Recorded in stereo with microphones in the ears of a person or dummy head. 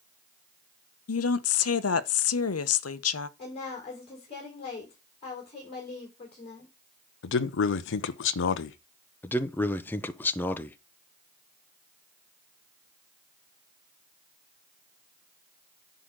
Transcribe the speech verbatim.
You don't say that seriously, Jack. And now, as it is getting late, I will take my leave for tonight. I didn't really think it was naughty. I didn't really think it was naughty.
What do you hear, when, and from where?
1.1 s a woman speaking: 80° left, 1.1 m
3.4 s a woman speaking: 30° left (ahead or behind), 4.5 m
7.2 s a man speaking: 65° left (ahead or behind), 0.9 m
9.2 s a man speaking: 15° left (ahead or behind), 0.9 m